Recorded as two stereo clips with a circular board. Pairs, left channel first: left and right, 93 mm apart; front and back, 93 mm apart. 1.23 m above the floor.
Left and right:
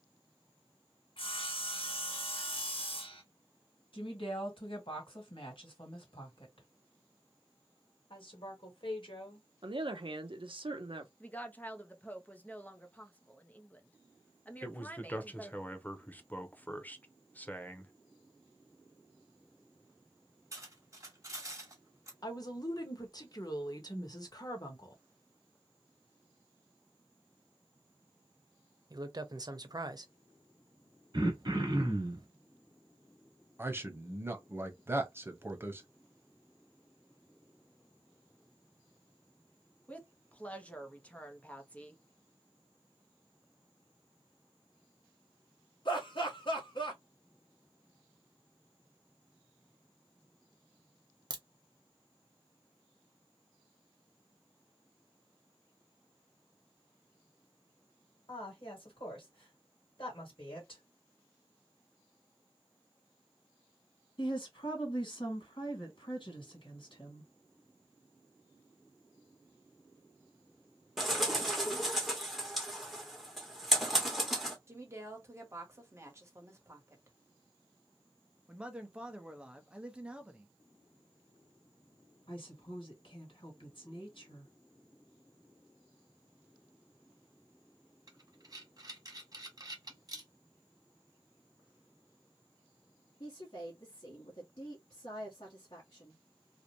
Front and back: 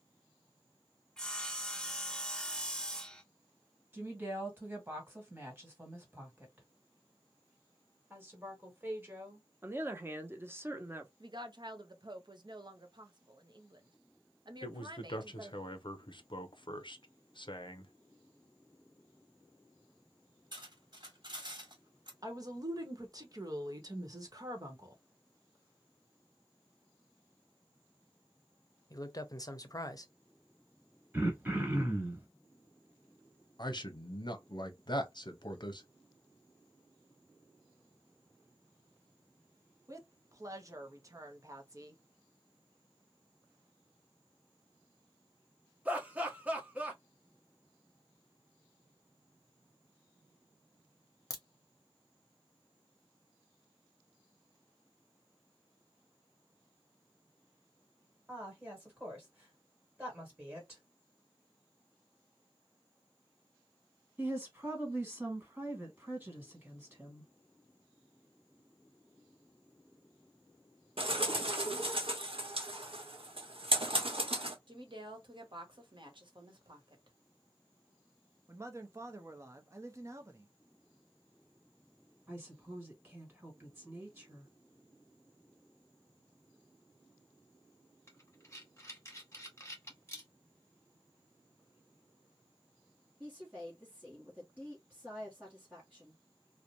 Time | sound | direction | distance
1.2 | sawing | 80° left | 0.6 m
3.9 | a woman speaking | 110° left | 1.5 m
8.1 | a woman speaking | 110° left | 1.3 m
9.6 | a woman speaking | 115° right | 0.6 m
11.2 | a woman speaking | 160° left | 0.5 m
14.6 | a man speaking | 20° left | 0.6 m
20.5 | cutlery clinking | 150° right | 1.1 m
22.2 | a woman speaking | 135° left | 1.0 m
28.9 | a man speaking | 50° right | 0.6 m
31.1 | throat clearing | 115° right | 1.0 m
33.6 | a man speaking | 30° right | 0.6 m
39.9 | a woman speaking | 155° left | 0.6 m
45.9 | laughter | 105° left | 1.1 m
51.3 | a crack | 55° right | 0.6 m
58.3 | a woman speaking | 110° left | 1.4 m
64.2 | a woman speaking | 110° left | 1.7 m
71.0 | a bird | straight behind | 0.9 m
74.7 | a woman speaking | 150° right | 1.0 m
78.5 | a man speaking | 160° right | 0.6 m
82.3 | a woman speaking | 115° left | 1.5 m
88.1 | breathing | 55° right | 0.9 m
93.2 | a woman speaking | 105° left | 1.0 m